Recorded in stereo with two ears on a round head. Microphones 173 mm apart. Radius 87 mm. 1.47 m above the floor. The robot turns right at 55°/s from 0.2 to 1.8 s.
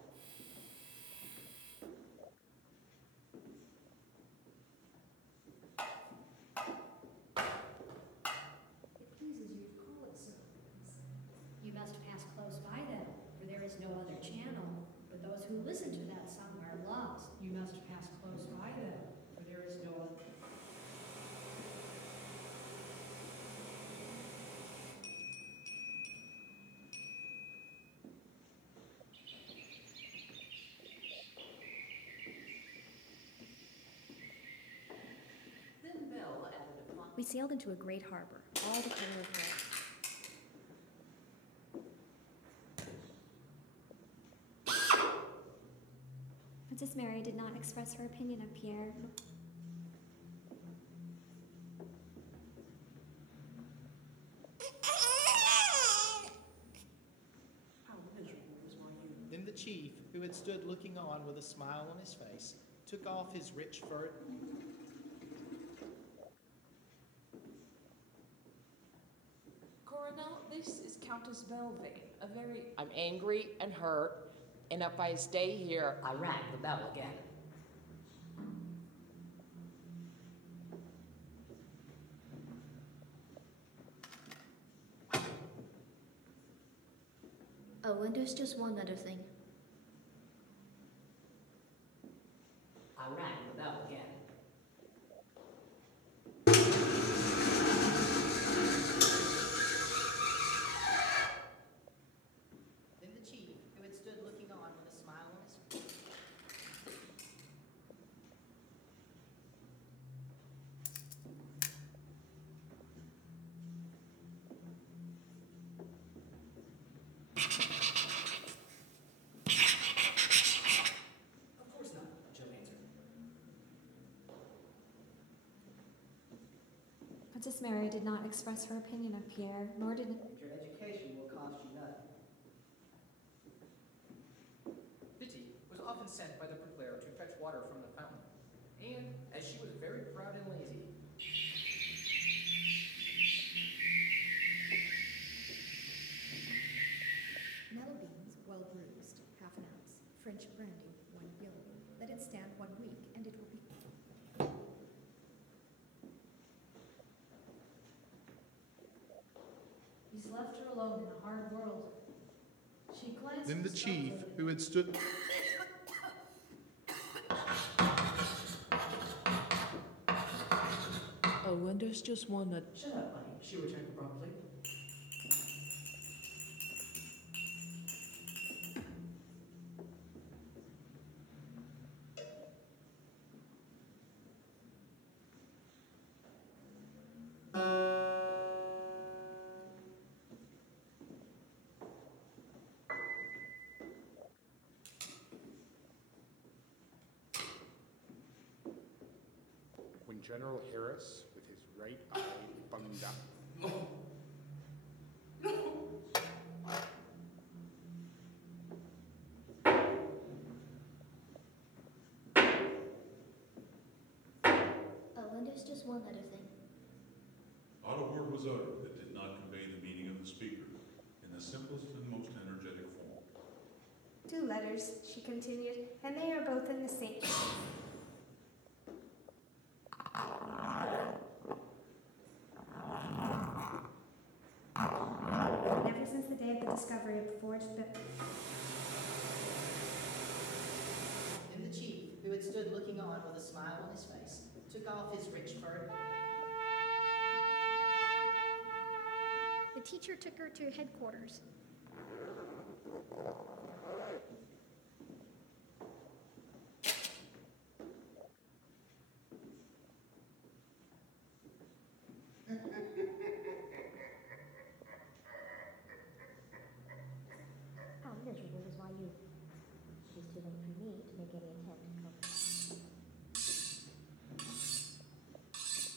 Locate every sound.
5.8 s tapping: 10° left (ahead or behind), 2.5 m
7.4 s a door slam: 25° right (ahead or behind), 4.5 m
9.0 s a woman speaking: 55° right (ahead or behind), 7 m
11.6 s a woman speaking: 40° right (ahead or behind), 3 m
17.4 s a woman speaking: 30° right (ahead or behind), 5.5 m
20.2 s a hair dryer: 10° right (ahead or behind), 5 m
25.0 s a bell: 20° left (ahead or behind), 2.5 m
29.1 s a bird: 75° right (ahead or behind), 3 m
35.8 s a woman speaking: 10° left (ahead or behind), 4 m
37.2 s a woman speaking: 45° left (ahead or behind), 0.6 m
38.5 s crushing: 35° left (ahead or behind), 3 m
42.8 s a thud: 20° right (ahead or behind), 1.6 m
44.7 s a drill: 80° right, 4 m
46.7 s a woman speaking: 35° left (ahead or behind), 0.7 m
49.2 s chewing: 70° right (ahead or behind), 0.8 m
54.6 s a baby crying: 45° right (ahead or behind), 0.7 m
57.9 s a woman speaking: 85° right, 3 m
59.3 s a man speaking: 35° left (ahead or behind), 0.9 m
64.2 s a splash: 55° left (ahead or behind), 0.9 m
69.9 s a woman speaking: 25° right (ahead or behind), 1.6 m
72.8 s a woman speaking: 25° right (ahead or behind), 0.6 m
76.0 s a man speaking: 15° left (ahead or behind), 1.9 m
78.4 s knocking: 25° left (ahead or behind), 6.5 m
84.0 s a rattle: 5° left (ahead or behind), 1.5 m
87.8 s a woman speaking: 55° right (ahead or behind), 1.1 m
93.0 s a man speaking: 10° left (ahead or behind), 6 m
96.5 s a drill: 55° left (ahead or behind), 1.7 m
103.0 s a man speaking: centre (ahead or behind), 3 m
105.7 s crushing: 55° left (ahead or behind), 6.5 m
110.8 s a camera shutter: 45° left (ahead or behind), 0.5 m
117.4 s writing: 40° right (ahead or behind), 1.0 m
121.6 s a man speaking: 55° left (ahead or behind), 5.5 m
127.3 s a woman speaking: 20° left (ahead or behind), 1.2 m
130.2 s a man speaking: 20° right (ahead or behind), 7.5 m
135.2 s a man speaking: 15° left (ahead or behind), 2.5 m
141.2 s a bird: 20° right (ahead or behind), 3.5 m
147.7 s a woman speaking: 45° right (ahead or behind), 1.5 m
153.7 s a doorbell: 35° right (ahead or behind), 0.6 m
160.1 s a woman speaking: 25° left (ahead or behind), 7 m
163.5 s a man speaking: 60° right (ahead or behind), 0.7 m
164.9 s a cough: 80° right, 1.9 m
167.3 s writing: 50° right (ahead or behind), 2 m
171.4 s a woman speaking: 40° left (ahead or behind), 0.5 m
172.7 s a woman speaking: 10° left (ahead or behind), 7.5 m
174.6 s cutlery clinking: 10° left (ahead or behind), 3.5 m
178.8 s a thud: 45° left (ahead or behind), 1.7 m
182.2 s a cowbell: 60° left (ahead or behind), 2 m
187.5 s a guitar: 15° left (ahead or behind), 7 m
192.9 s a piano: 55° right (ahead or behind), 2.5 m
194.8 s tape being pulled: 45° right (ahead or behind), 3 m
200.1 s a man speaking: 25° right (ahead or behind), 0.9 m
202.1 s crying: 90° left, 3 m
206.1 s a clink: 20° left (ahead or behind), 0.8 m
209.7 s hammering: 10° right (ahead or behind), 2 m
215.2 s a woman speaking: 25° left (ahead or behind), 2 m
217.8 s a man speaking: 45° right (ahead or behind), 5 m
224.3 s a woman speaking: 15° left (ahead or behind), 2.5 m
227.2 s an explosion: 25° left (ahead or behind), 1.5 m
229.9 s a zipper: 10° left (ahead or behind), 0.7 m
235.8 s a woman speaking: 65° left (ahead or behind), 1.4 m
237.9 s a hair dryer: 60° right (ahead or behind), 1.8 m
241.5 s a man speaking: 25° right (ahead or behind), 5.5 m
245.9 s a trumpet: 30° right (ahead or behind), 1.5 m
249.8 s a woman speaking: 55° right (ahead or behind), 0.6 m
251.9 s a zipper: 15° left (ahead or behind), 0.6 m
256.8 s scissors: 35° left (ahead or behind), 1.4 m
262.5 s laughter: 45° right (ahead or behind), 3.5 m
268.0 s a woman speaking: 5° left (ahead or behind), 1.0 m
272.2 s cutlery clinking: 75° right (ahead or behind), 3.5 m